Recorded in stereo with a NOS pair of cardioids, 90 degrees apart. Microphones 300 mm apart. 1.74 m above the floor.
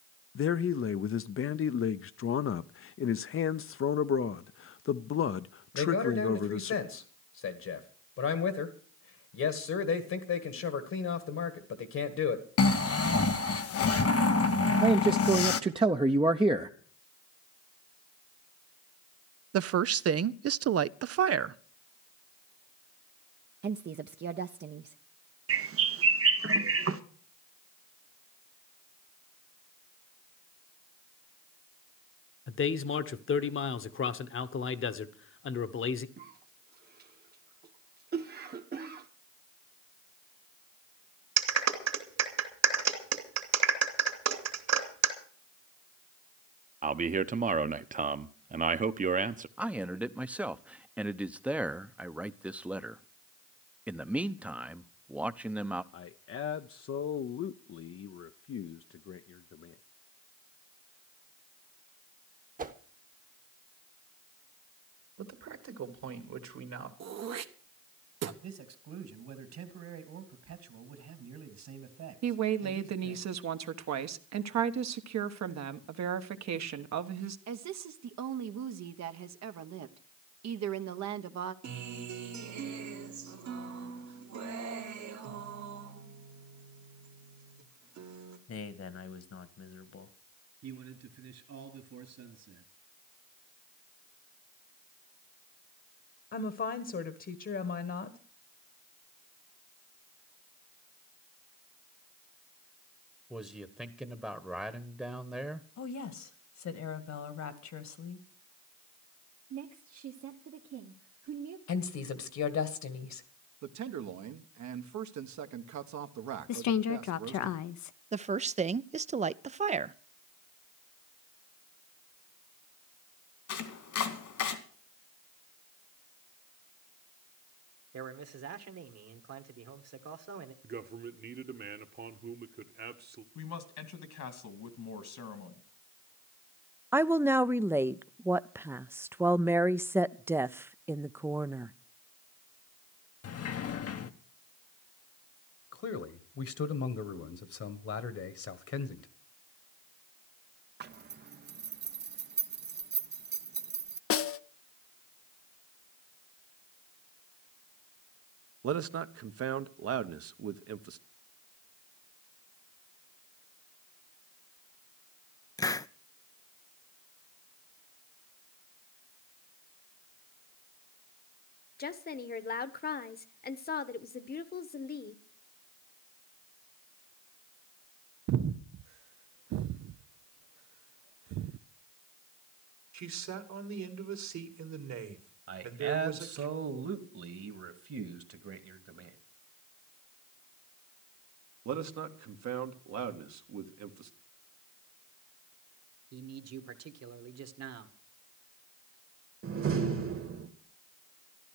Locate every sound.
0.3 s a man speaking: 45° left, 0.8 m
5.7 s a man speaking: 60° left, 1.8 m
12.6 s snoring: 55° left, 0.8 m
14.8 s a man speaking: 15° right, 0.7 m
19.5 s a woman speaking: 55° right, 0.5 m
23.6 s a woman speaking: 35° right, 0.7 m
25.5 s a bird: 50° right, 0.9 m
32.5 s a man speaking: 45° left, 1.2 m
36.2 s a cough: 35° right, 1.2 m
41.4 s a clap: 60° right, 3 m
46.8 s a man speaking: 25° right, 1.0 m
49.6 s a man speaking: 5° right, 0.8 m
55.9 s a man speaking: 50° left, 0.7 m
62.6 s a whoosh: 30° right, 1.2 m
65.2 s a man speaking: 70° right, 2.5 m
67.0 s throat clearing: 60° right, 1.3 m
68.4 s a man speaking: 65° right, 3 m
72.2 s a woman speaking: 65° right, 1.4 m
77.5 s a woman speaking: 65° right, 1.1 m
81.6 s a guitar: 70° right, 2 m
88.5 s a man speaking: 55° left, 1.7 m
90.6 s a man speaking: 60° right, 3 m
96.3 s a woman speaking: 40° left, 1.4 m
103.3 s a man speaking: 5° right, 1.2 m
105.8 s a woman speaking: 65° left, 2 m
109.5 s a woman speaking: 65° right, 1.7 m
111.7 s a woman speaking: 65° left, 2.0 m
113.6 s a man speaking: 70° right, 1.4 m
116.5 s a woman speaking: 70° left, 1.0 m
118.1 s a woman speaking: 25° right, 0.6 m
123.5 s chopping: 70° left, 2.5 m
127.9 s a man speaking: 55° right, 1.8 m
130.6 s a man speaking: 35° right, 1.3 m
133.3 s a man speaking: 65° left, 2.5 m
136.9 s a woman speaking: 10° right, 0.6 m
143.2 s a sliding door: 55° left, 1.1 m
145.7 s a man speaking: 50° left, 1.6 m
150.8 s a zipper: 35° right, 0.8 m
154.1 s a snare drum: 50° left, 0.7 m
158.6 s a man speaking: 55° right, 1.0 m
165.6 s a hiss: 15° left, 0.5 m
171.8 s a woman speaking: 35° left, 1.2 m
178.3 s breathing: 65° right, 0.6 m
182.9 s a man speaking: 65° right, 2.5 m
185.5 s a man speaking: 50° right, 2 m
191.7 s a man speaking: 70° right, 1.7 m
196.1 s a man speaking: 60° right, 1.9 m
199.4 s a door slam: 50° right, 1.8 m